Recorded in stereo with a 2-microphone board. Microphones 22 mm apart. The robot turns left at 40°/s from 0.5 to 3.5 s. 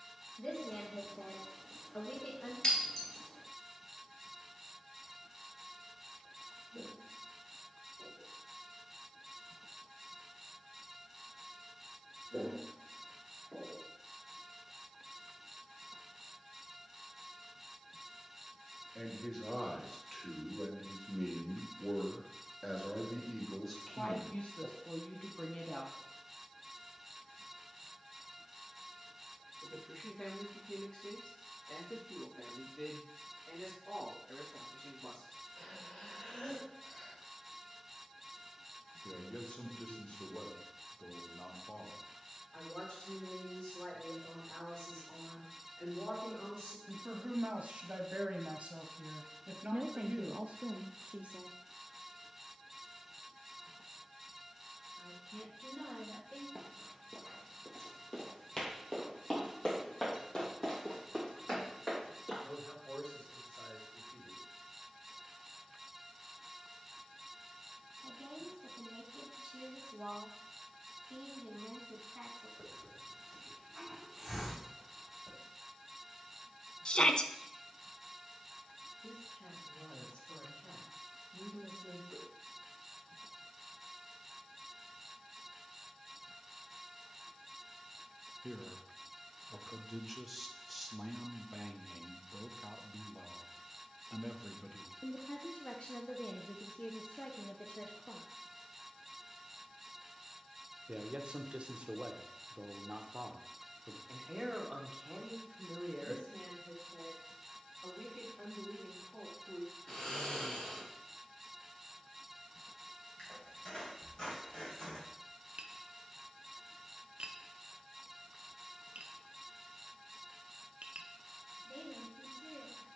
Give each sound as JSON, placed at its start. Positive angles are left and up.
{"t": 0.4, "sound": "a woman speaking", "side_deg": 25, "distance_m": 1.8}
{"t": 2.6, "sound": "breaking glass", "side_deg": 35, "distance_m": 2.0}
{"t": 6.7, "sound": "footsteps", "side_deg": 20, "distance_m": 2.0}
{"t": 12.3, "sound": "footsteps", "side_deg": -15, "distance_m": 1.6}
{"t": 18.9, "sound": "a man speaking", "side_deg": 5, "distance_m": 1.7}
{"t": 23.7, "sound": "a woman speaking", "side_deg": 50, "distance_m": 1.3}
{"t": 29.6, "sound": "a man speaking", "side_deg": 40, "distance_m": 3.0}
{"t": 35.5, "sound": "breathing", "side_deg": 45, "distance_m": 3.5}
{"t": 39.0, "sound": "a man speaking", "side_deg": 55, "distance_m": 1.6}
{"t": 42.5, "sound": "a woman speaking", "side_deg": 40, "distance_m": 4.0}
{"t": 46.9, "sound": "a man speaking", "side_deg": -70, "distance_m": 0.9}
{"t": 49.7, "sound": "a woman speaking", "side_deg": -80, "distance_m": 0.5}
{"t": 55.0, "sound": "a woman speaking", "side_deg": 40, "distance_m": 2.5}
{"t": 56.5, "sound": "running footsteps", "side_deg": 25, "distance_m": 1.9}
{"t": 62.4, "sound": "a man speaking", "side_deg": 55, "distance_m": 3.0}
{"t": 68.0, "sound": "a woman speaking", "side_deg": -35, "distance_m": 1.6}
{"t": 72.6, "sound": "a hiss", "side_deg": 0, "distance_m": 3.5}
{"t": 76.8, "sound": "a shout", "side_deg": 40, "distance_m": 0.7}
{"t": 79.0, "sound": "a woman speaking", "side_deg": 55, "distance_m": 2.5}
{"t": 82.1, "sound": "a whoosh", "side_deg": -5, "distance_m": 4.0}
{"t": 88.4, "sound": "a man speaking", "side_deg": 0, "distance_m": 0.8}
{"t": 95.0, "sound": "a woman speaking", "side_deg": 55, "distance_m": 0.7}
{"t": 100.9, "sound": "a man speaking", "side_deg": -50, "distance_m": 0.8}
{"t": 104.1, "sound": "a man speaking", "side_deg": -10, "distance_m": 1.4}
{"t": 106.0, "sound": "a woman speaking", "side_deg": 20, "distance_m": 3.5}
{"t": 109.9, "sound": "snoring", "side_deg": 40, "distance_m": 2.5}
{"t": 113.2, "sound": "a squeak", "side_deg": 35, "distance_m": 3.0}
{"t": 115.6, "sound": "tapping", "side_deg": -55, "distance_m": 0.6}
{"t": 121.7, "sound": "a woman speaking", "side_deg": 45, "distance_m": 1.3}